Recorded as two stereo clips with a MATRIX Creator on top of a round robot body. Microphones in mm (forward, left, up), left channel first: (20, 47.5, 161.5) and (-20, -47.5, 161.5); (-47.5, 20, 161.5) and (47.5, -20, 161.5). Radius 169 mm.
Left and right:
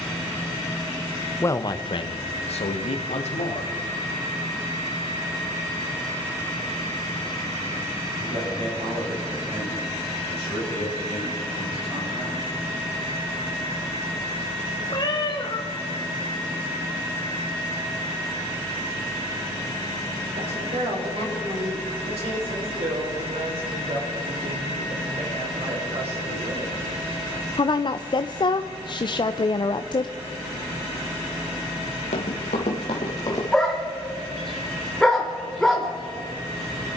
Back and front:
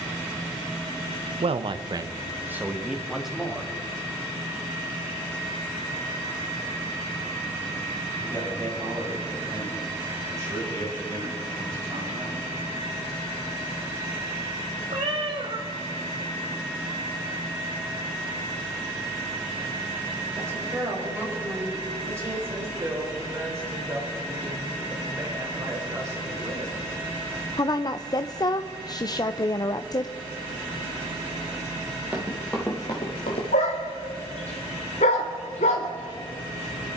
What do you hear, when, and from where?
1.4 s a man speaking: straight ahead, 0.8 m; by 3.7 s 70° left, 2.0 m
8.2 s a man speaking: 80° right, 6.5 m
14.9 s a cat meowing: 15° left, 0.8 m
20.4 s a woman speaking: 85° right, 5 m
22.8 s a woman speaking: 85° right, 4.5 m
27.6 s a woman speaking: 110° left, 0.6 m
32.1 s running footsteps: 55° left, 1.4 m; by 33.4 s 135° left, 1.5 m
33.5 s a dog barking: 155° left, 0.8 m